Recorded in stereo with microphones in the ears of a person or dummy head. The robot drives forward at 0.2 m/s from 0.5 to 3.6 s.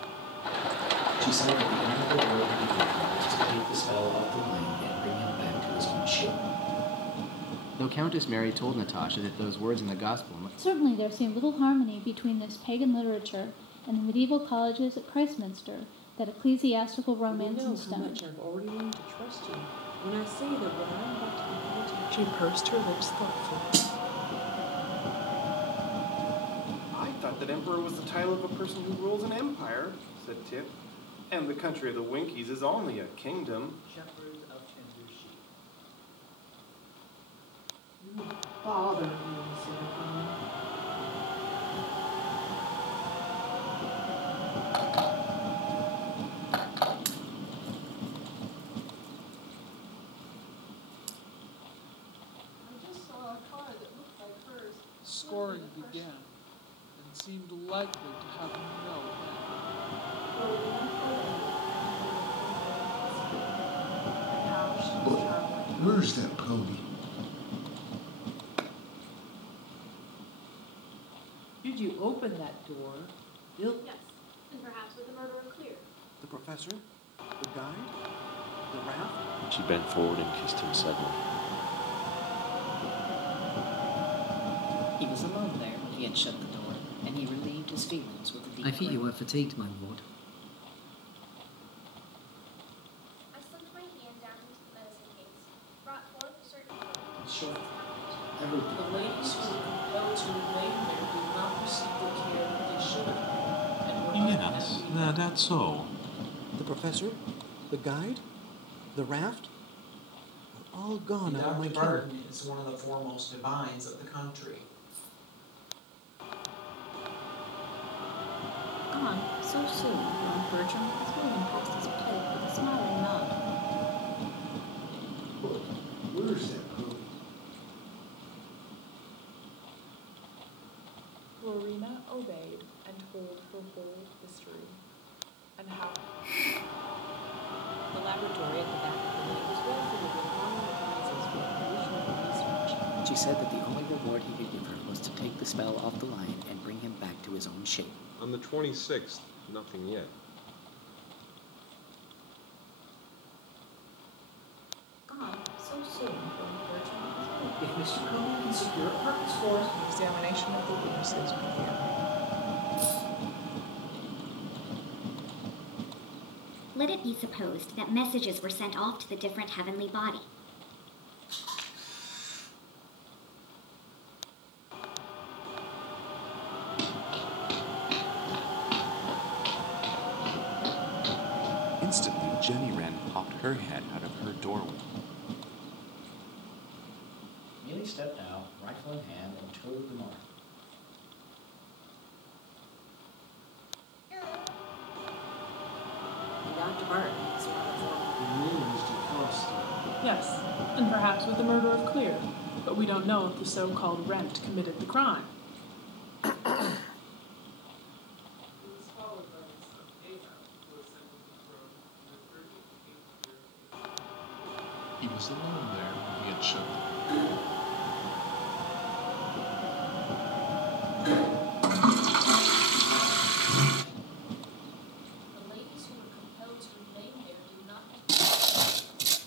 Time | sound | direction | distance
1.2 | a man speaking | 60° left (ahead or behind) | 7.5 m
7.8 | a man speaking | 5° left (ahead or behind) | 0.6 m
10.6 | a woman speaking | 30° left (ahead or behind) | 0.6 m
17.3 | a woman speaking | 25° right (ahead or behind) | 1.4 m
22.1 | a woman speaking | 60° left (ahead or behind) | 1.0 m
23.7 | a snare drum | 40° right (ahead or behind) | 0.6 m
26.9 | a man speaking | 55° left (ahead or behind) | 2.0 m
33.9 | a man speaking | 70° left (ahead or behind) | 2 m
38.0 | a woman speaking | 20° left (ahead or behind) | 9.5 m
44.7 | an alarm clock | 25° left (ahead or behind) | 4 m
47.0 | a pop | 55° right (ahead or behind) | 1.9 m
52.7 | a woman speaking | 25° left (ahead or behind) | 9.5 m
55.0 | a woman speaking | 35° left (ahead or behind) | 1.0 m
60.3 | a woman speaking | 65° left (ahead or behind) | 7.5 m
65.0 | a man speaking | 70° left (ahead or behind) | 2 m
68.6 | a clap | centre (ahead or behind) | 0.9 m
71.6 | a woman speaking | 45° left (ahead or behind) | 1.6 m
73.8 | a woman speaking | 15° left (ahead or behind) | 9.5 m
76.2 | a man speaking | 15° left (ahead or behind) | 1.0 m
79.5 | a man speaking | 40° left (ahead or behind) | 0.5 m
85.0 | a man speaking | 40° left (ahead or behind) | 1.9 m
88.6 | a man speaking | 45° left (ahead or behind) | 1.3 m
93.3 | a woman speaking | 5° left (ahead or behind) | 5 m
97.2 | a man speaking | 35° left (ahead or behind) | 2.5 m
98.8 | a woman speaking | 35° left (ahead or behind) | 6.5 m
104.1 | a man speaking | 20° left (ahead or behind) | 0.8 m
106.6 | a man speaking | 25° right (ahead or behind) | 0.6 m
111.2 | a woman speaking | 60° left (ahead or behind) | 6.5 m
114.9 | keys jangling | 25° left (ahead or behind) | 9.5 m
118.9 | a woman speaking | 80° left | 1.4 m
125.4 | a man speaking | 35° left (ahead or behind) | 4.5 m
131.4 | a woman speaking | 30° right (ahead or behind) | 2 m
136.0 | a hiss | 40° left (ahead or behind) | 1.0 m
137.9 | a woman speaking | 25° right (ahead or behind) | 1.6 m
143.1 | a man speaking | 65° left (ahead or behind) | 0.6 m
148.2 | a man speaking | 65° left (ahead or behind) | 0.8 m
155.1 | a woman speaking | 80° left | 4.5 m
157.6 | a man speaking | 55° left (ahead or behind) | 3.5 m
159.8 | a woman speaking | 50° right (ahead or behind) | 1.4 m
162.8 | keys jangling | 15° left (ahead or behind) | 8 m
166.8 | a woman speaking | 55° left (ahead or behind) | 2.0 m
171.3 | a camera shutter | 50° left (ahead or behind) | 5.5 m
176.8 | running footsteps | centre (ahead or behind) | 5.5 m
181.8 | a man speaking | 15° right (ahead or behind) | 0.7 m
187.6 | a man speaking | 55° left (ahead or behind) | 6 m
194.1 | a child speaking | 60° left (ahead or behind) | 4 m
196.4 | a woman speaking | 80° left | 3 m
198.2 | a man speaking | 35° left (ahead or behind) | 10 m
200.0 | a woman speaking | 35° left (ahead or behind) | 1.8 m
206.2 | throat clearing | 35° left (ahead or behind) | 0.5 m
208.6 | a woman speaking | 40° left (ahead or behind) | 7 m
215.0 | a man speaking | 65° left (ahead or behind) | 2 m
217.1 | hammering | 60° left (ahead or behind) | 6.5 m
221.6 | a toilet flushing | 70° right (ahead or behind) | 0.8 m
225.3 | a woman speaking | 25° left (ahead or behind) | 5.5 m
228.1 | crumpling | 15° right (ahead or behind) | 0.5 m